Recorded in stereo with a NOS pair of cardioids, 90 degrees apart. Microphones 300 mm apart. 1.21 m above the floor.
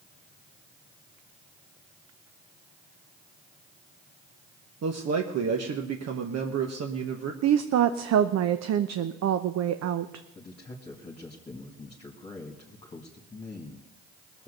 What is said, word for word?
Most likely, I should have become a member of some university. These thoughts held my attention all the way out. A detective had just been with Mister Gray to the coast of Maine.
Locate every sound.
4.8 s a man speaking: 60° right, 1.3 m
7.4 s a woman speaking: 60° right, 0.8 m
10.3 s a man speaking: 20° left, 1.9 m